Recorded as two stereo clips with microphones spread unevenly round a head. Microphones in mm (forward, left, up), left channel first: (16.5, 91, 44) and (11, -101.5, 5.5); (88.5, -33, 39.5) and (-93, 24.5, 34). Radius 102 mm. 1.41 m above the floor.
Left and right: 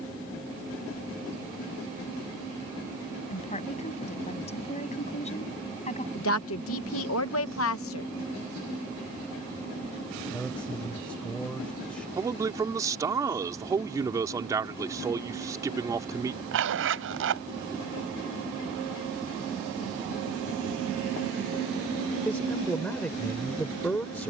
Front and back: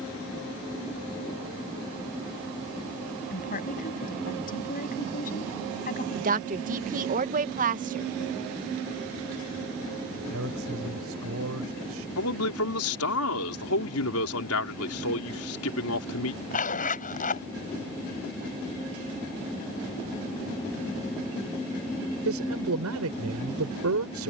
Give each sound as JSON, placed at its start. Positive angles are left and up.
{"t": 3.3, "sound": "a woman speaking", "azimuth_deg": 30}
{"t": 6.2, "sound": "a woman speaking", "azimuth_deg": 115}
{"t": 10.2, "sound": "a man speaking", "azimuth_deg": 170}
{"t": 12.2, "sound": "a man speaking", "azimuth_deg": -15}
{"t": 16.5, "sound": "a zipper", "azimuth_deg": -70}
{"t": 22.2, "sound": "a man speaking", "azimuth_deg": 170}